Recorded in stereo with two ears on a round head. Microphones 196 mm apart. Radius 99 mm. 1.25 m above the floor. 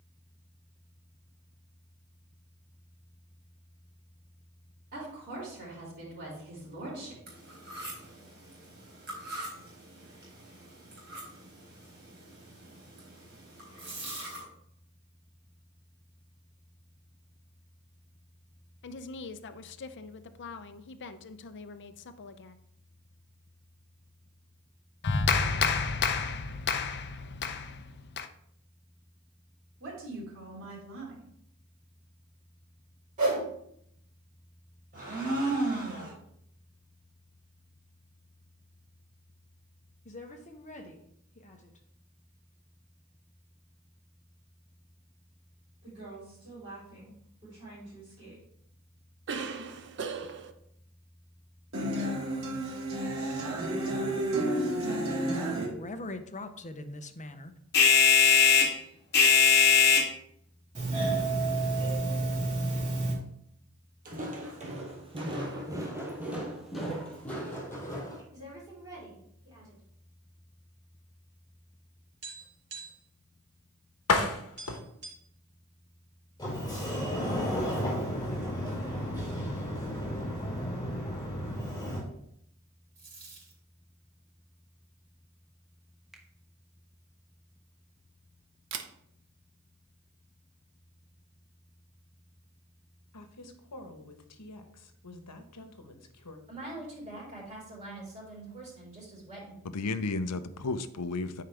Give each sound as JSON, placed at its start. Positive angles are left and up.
{"t": 4.9, "sound": "a woman speaking", "side_deg": -45, "distance_m": 4.0}
{"t": 7.3, "sound": "cutlery clinking", "side_deg": -45, "distance_m": 4.0}
{"t": 13.8, "sound": "a dropped coin", "side_deg": -25, "distance_m": 3.5}
{"t": 18.8, "sound": "a woman speaking", "side_deg": 55, "distance_m": 0.5}
{"t": 25.0, "sound": "a clap", "side_deg": 55, "distance_m": 0.6}
{"t": 29.8, "sound": "a woman speaking", "side_deg": -70, "distance_m": 3.0}
{"t": 33.2, "sound": "a whoosh", "side_deg": -35, "distance_m": 3.0}
{"t": 34.9, "sound": "a blender", "side_deg": -35, "distance_m": 4.5}
{"t": 40.0, "sound": "a woman speaking", "side_deg": 35, "distance_m": 0.8}
{"t": 45.8, "sound": "a woman speaking", "side_deg": -25, "distance_m": 4.0}
{"t": 49.3, "sound": "a cough", "side_deg": -60, "distance_m": 0.8}
{"t": 51.7, "sound": "a guitar", "side_deg": -60, "distance_m": 2.0}
{"t": 55.8, "sound": "a man speaking", "side_deg": 35, "distance_m": 0.7}
{"t": 57.7, "sound": "an alarm", "side_deg": 50, "distance_m": 1.1}
{"t": 60.8, "sound": "a doorbell", "side_deg": -35, "distance_m": 3.5}
{"t": 64.0, "sound": "footsteps", "side_deg": -40, "distance_m": 2.0}
{"t": 68.3, "sound": "a woman speaking", "side_deg": -15, "distance_m": 3.5}
{"t": 72.2, "sound": "tapping", "side_deg": -55, "distance_m": 3.0}
{"t": 74.1, "sound": "a door slam", "side_deg": 70, "distance_m": 1.0}
{"t": 76.4, "sound": "a sliding door", "side_deg": 20, "distance_m": 4.5}
{"t": 83.0, "sound": "a dropped coin", "side_deg": -45, "distance_m": 4.0}
{"t": 86.1, "sound": "a finger snap", "side_deg": 0, "distance_m": 1.2}
{"t": 88.7, "sound": "a camera shutter", "side_deg": -60, "distance_m": 0.8}
{"t": 93.1, "sound": "a woman speaking", "side_deg": 85, "distance_m": 1.1}
{"t": 96.5, "sound": "a woman speaking", "side_deg": -40, "distance_m": 4.0}
{"t": 99.7, "sound": "a man speaking", "side_deg": 80, "distance_m": 0.6}